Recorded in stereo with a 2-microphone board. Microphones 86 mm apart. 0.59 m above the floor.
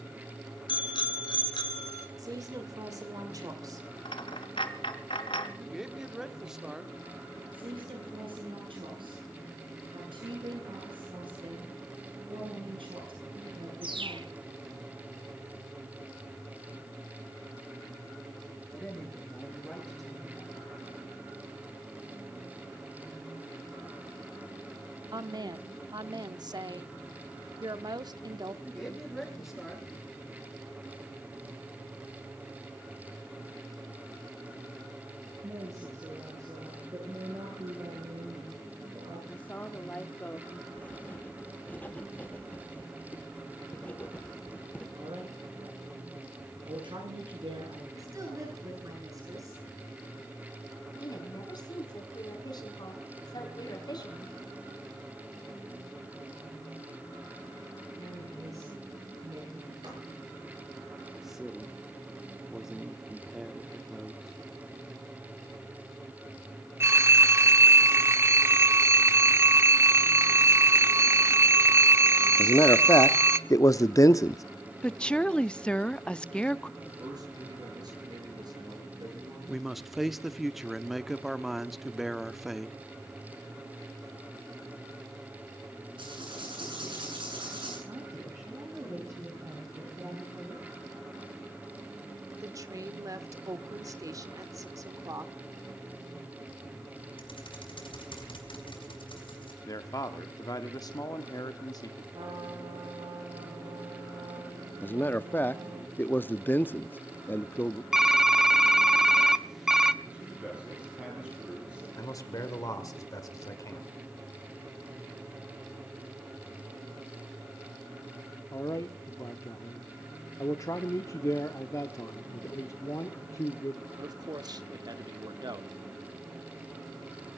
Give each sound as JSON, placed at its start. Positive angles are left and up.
{"t": 0.7, "sound": "a bicycle bell", "side_deg": 75, "distance_m": 2.5}
{"t": 2.2, "sound": "a woman speaking", "side_deg": -45, "distance_m": 2.5}
{"t": 4.0, "sound": "a dropped coin", "side_deg": 80, "distance_m": 1.6}
{"t": 5.6, "sound": "a man speaking", "side_deg": -5, "distance_m": 1.6}
{"t": 7.5, "sound": "a woman speaking", "side_deg": -75, "distance_m": 8.5}
{"t": 13.8, "sound": "a bird", "side_deg": -80, "distance_m": 1.1}
{"t": 18.7, "sound": "a woman speaking", "side_deg": 0, "distance_m": 9.5}
{"t": 25.1, "sound": "a woman speaking", "side_deg": -50, "distance_m": 0.9}
{"t": 28.6, "sound": "a man speaking", "side_deg": -5, "distance_m": 9.5}
{"t": 35.4, "sound": "a woman speaking", "side_deg": -45, "distance_m": 9.5}
{"t": 39.3, "sound": "a woman speaking", "side_deg": 20, "distance_m": 1.1}
{"t": 40.8, "sound": "writing", "side_deg": 20, "distance_m": 2.0}
{"t": 45.0, "sound": "a man speaking", "side_deg": -65, "distance_m": 8.0}
{"t": 47.9, "sound": "a woman speaking", "side_deg": -40, "distance_m": 8.5}
{"t": 51.0, "sound": "a woman speaking", "side_deg": 50, "distance_m": 5.0}
{"t": 58.0, "sound": "a woman speaking", "side_deg": -45, "distance_m": 7.0}
{"t": 59.8, "sound": "a squeak", "side_deg": -55, "distance_m": 9.0}
{"t": 61.1, "sound": "a man speaking", "side_deg": -5, "distance_m": 0.8}
{"t": 66.8, "sound": "a phone ringing", "side_deg": -30, "distance_m": 0.7}
{"t": 72.4, "sound": "a man speaking", "side_deg": 40, "distance_m": 0.8}
{"t": 74.8, "sound": "a woman speaking", "side_deg": 10, "distance_m": 0.6}
{"t": 76.8, "sound": "a man speaking", "side_deg": -50, "distance_m": 9.0}
{"t": 79.5, "sound": "a man speaking", "side_deg": 0, "distance_m": 0.7}
{"t": 86.0, "sound": "writing", "side_deg": -75, "distance_m": 8.5}
{"t": 87.9, "sound": "a woman speaking", "side_deg": -35, "distance_m": 4.0}
{"t": 92.4, "sound": "a woman speaking", "side_deg": -40, "distance_m": 1.4}
{"t": 97.2, "sound": "typing on a keyboard", "side_deg": 75, "distance_m": 5.5}
{"t": 99.7, "sound": "a man speaking", "side_deg": 45, "distance_m": 0.8}
{"t": 102.1, "sound": "a trumpet", "side_deg": -90, "distance_m": 9.0}
{"t": 104.8, "sound": "a man speaking", "side_deg": 25, "distance_m": 0.6}
{"t": 107.9, "sound": "typing on a keyboard", "side_deg": -5, "distance_m": 0.8}
{"t": 110.0, "sound": "a man speaking", "side_deg": -15, "distance_m": 9.0}
{"t": 112.0, "sound": "a man speaking", "side_deg": 45, "distance_m": 1.8}
{"t": 118.5, "sound": "a man speaking", "side_deg": 40, "distance_m": 0.9}
{"t": 124.0, "sound": "a man speaking", "side_deg": -50, "distance_m": 1.1}